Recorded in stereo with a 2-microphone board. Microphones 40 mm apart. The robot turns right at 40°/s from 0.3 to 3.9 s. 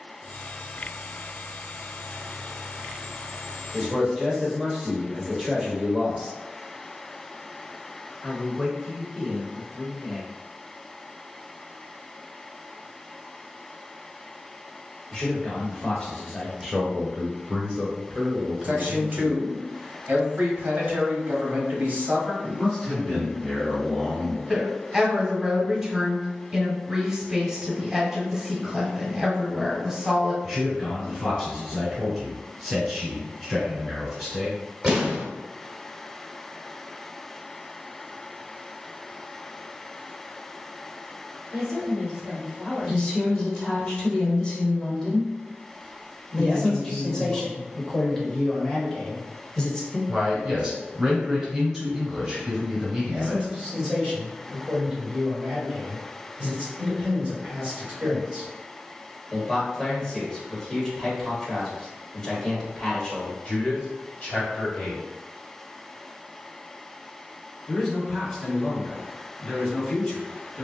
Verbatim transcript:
Is worth just as much to you as the treasure you lost. I will wait for you here for three men. You should have gone. Fox is decided. Shuffle to freeze up parallel. Section two. Every predatory government to be suffered. It must have been there along there. Ever the road returned in a brief space to the edge of the sea cliff, and everywhere it was solid. You should have gone to the foxes, as I told you, said she, striking the barrel with a stick. I certainly discovered flowers. Is Sears attached to the embassy in London? Yes, it's a sensation, according to the New York Advocate. Is it in? Why, yes. Render it into English. Give me the meaning of it. Sensation, according to the New York Advocate, is its independence of past experience. In black flaring suits with huge peg-top trousers and gigantic padded shoulders. Judith, chapter eight. There is no past any longer. There is no future.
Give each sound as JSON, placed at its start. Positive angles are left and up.
{"t": 3.7, "sound": "a man speaking", "side_deg": 0, "distance_m": 1.1}
{"t": 8.2, "sound": "a man speaking", "side_deg": 5, "distance_m": 0.9}
{"t": 15.1, "sound": "a man speaking", "side_deg": 20, "distance_m": 1.0}
{"t": 16.6, "sound": "a man speaking", "side_deg": -15, "distance_m": 1.0}
{"t": 18.6, "sound": "a man speaking", "side_deg": -50, "distance_m": 1.5}
{"t": 22.4, "sound": "a man speaking", "side_deg": 15, "distance_m": 2.0}
{"t": 24.5, "sound": "a woman speaking", "side_deg": -10, "distance_m": 1.2}
{"t": 30.4, "sound": "a man speaking", "side_deg": -5, "distance_m": 1.7}
{"t": 34.8, "sound": "an explosion", "side_deg": -25, "distance_m": 0.9}
{"t": 41.5, "sound": "a woman speaking", "side_deg": -10, "distance_m": 2.0}
{"t": 42.9, "sound": "a woman speaking", "side_deg": 20, "distance_m": 0.9}
{"t": 46.4, "sound": "a man speaking", "side_deg": 15, "distance_m": 0.9}
{"t": 50.1, "sound": "a man speaking", "side_deg": -10, "distance_m": 1.5}
{"t": 53.0, "sound": "a man speaking", "side_deg": -30, "distance_m": 1.9}
{"t": 59.3, "sound": "a man speaking", "side_deg": 15, "distance_m": 1.0}
{"t": 63.5, "sound": "a man speaking", "side_deg": 35, "distance_m": 1.6}
{"t": 67.7, "sound": "a man speaking", "side_deg": 10, "distance_m": 1.8}